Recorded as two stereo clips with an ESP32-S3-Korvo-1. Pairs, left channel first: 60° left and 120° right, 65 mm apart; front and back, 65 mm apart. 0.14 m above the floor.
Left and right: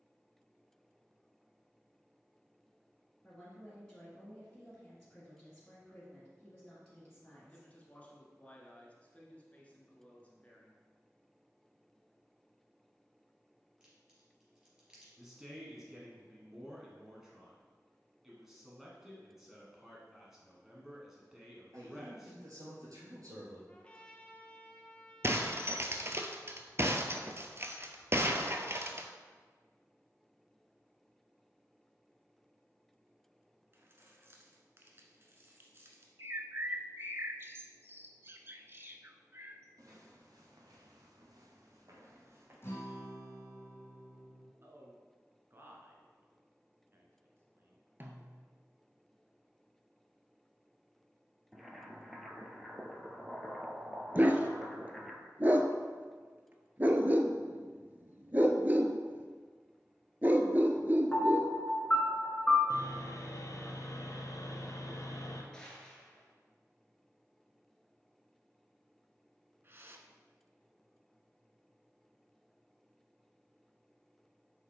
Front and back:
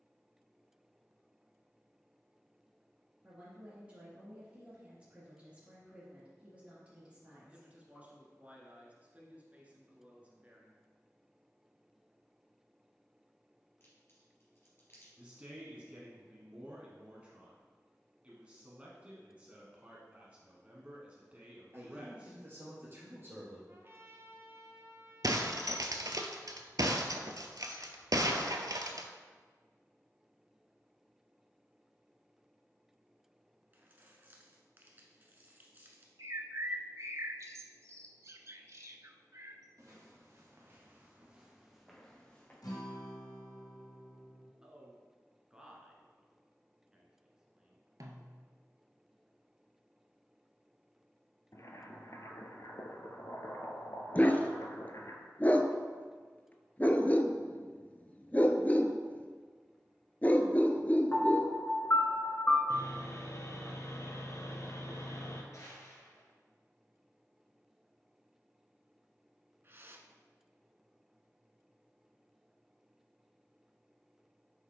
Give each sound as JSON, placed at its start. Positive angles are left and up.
{"t": 3.2, "sound": "a woman speaking", "azimuth_deg": 135, "distance_m": 1.8}
{"t": 7.5, "sound": "a man speaking", "azimuth_deg": 120, "distance_m": 1.5}
{"t": 13.8, "sound": "a crack", "azimuth_deg": -45, "distance_m": 2.5}
{"t": 15.2, "sound": "a man speaking", "azimuth_deg": 165, "distance_m": 1.0}
{"t": 21.7, "sound": "a man speaking", "azimuth_deg": -130, "distance_m": 2.5}
{"t": 23.7, "sound": "a trumpet", "azimuth_deg": 135, "distance_m": 0.8}
{"t": 25.2, "sound": "breaking glass", "azimuth_deg": -165, "distance_m": 0.6}
{"t": 33.7, "sound": "keys jangling", "azimuth_deg": -140, "distance_m": 1.1}
{"t": 36.2, "sound": "a bird", "azimuth_deg": -160, "distance_m": 0.5}
{"t": 39.8, "sound": "footsteps", "azimuth_deg": -145, "distance_m": 2.5}
{"t": 42.6, "sound": "a guitar", "azimuth_deg": 10, "distance_m": 2.0}
{"t": 44.6, "sound": "a man speaking", "azimuth_deg": -105, "distance_m": 1.4}
{"t": 48.0, "sound": "a snare drum", "azimuth_deg": -175, "distance_m": 0.9}
{"t": 51.5, "sound": "boiling", "azimuth_deg": -30, "distance_m": 0.9}
{"t": 54.1, "sound": "a dog barking", "azimuth_deg": -60, "distance_m": 0.5}
{"t": 61.1, "sound": "a piano", "azimuth_deg": 0, "distance_m": 1.2}
{"t": 62.7, "sound": "sawing", "azimuth_deg": 35, "distance_m": 0.9}
{"t": 65.5, "sound": "a gunshot", "azimuth_deg": -15, "distance_m": 1.5}
{"t": 69.6, "sound": "a whoosh", "azimuth_deg": -150, "distance_m": 0.6}